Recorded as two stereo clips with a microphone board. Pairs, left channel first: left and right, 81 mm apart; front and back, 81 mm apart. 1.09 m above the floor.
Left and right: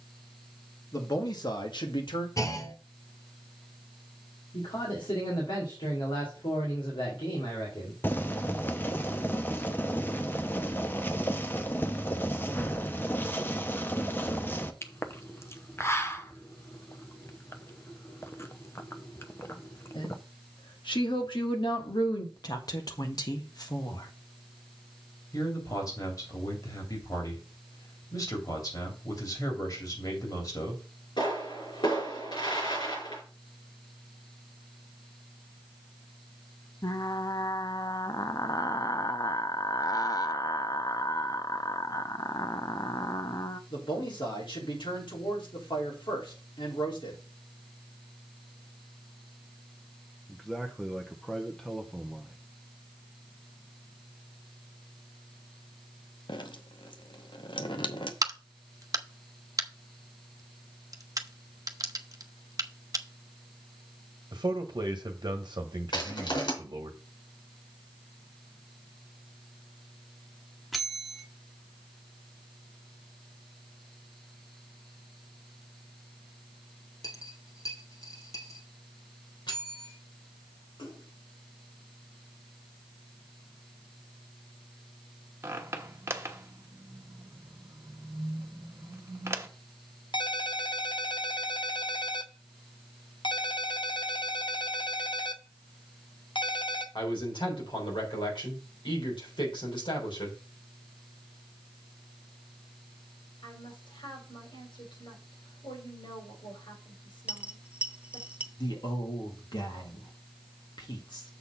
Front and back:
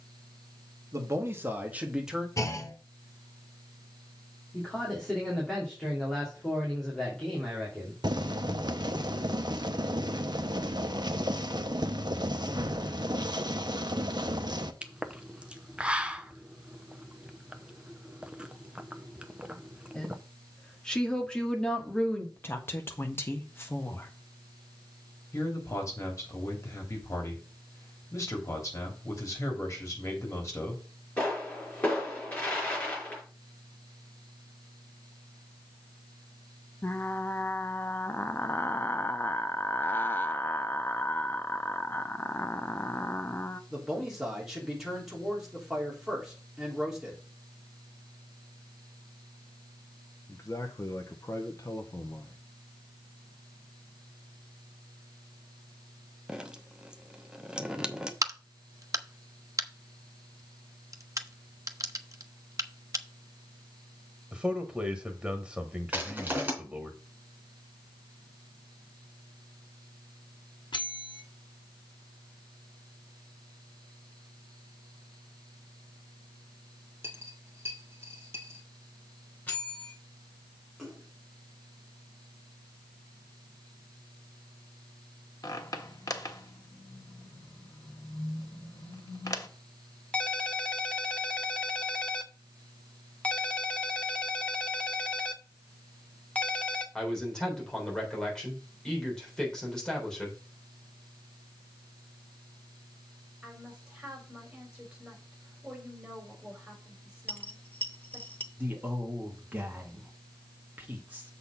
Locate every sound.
0.9 s a man speaking: 135° left, 1.9 m; by 2.3 s 90° left, 1.6 m
2.4 s a clunk: 45° left, 1.0 m
4.5 s a man speaking: 85° left, 2.5 m
8.0 s boiling: 155° left, 0.7 m
14.8 s a pop: 115° left, 0.8 m
19.9 s a woman speaking: 80° left, 1.8 m
22.4 s a woman speaking: 60° left, 1.5 m
25.3 s a man speaking: 50° left, 3 m
31.2 s a pop: 70° left, 5 m
36.8 s frying: 60° left, 0.6 m
43.7 s a man speaking: 95° left, 3.5 m
50.3 s a man speaking: 10° left, 0.8 m
56.3 s dripping: 100° left, 0.9 m
58.2 s a crack: 135° right, 0.7 m
64.3 s a man speaking: 105° right, 1.1 m
65.9 s crushing: 110° left, 3.5 m
70.7 s a bell: straight ahead, 1.2 m
77.0 s a dropped coin: 125° left, 2 m
79.5 s a bell: 70° left, 4.5 m
80.8 s a splash: 90° left, 4 m
85.4 s a squeak: 35° right, 1.0 m
90.1 s a ringtone: 75° left, 0.9 m
97.0 s a man speaking: 80° left, 3.5 m
103.4 s a woman speaking: 100° left, 4 m
107.3 s a dropped coin: 40° right, 0.8 m
108.6 s a man speaking: 115° left, 2 m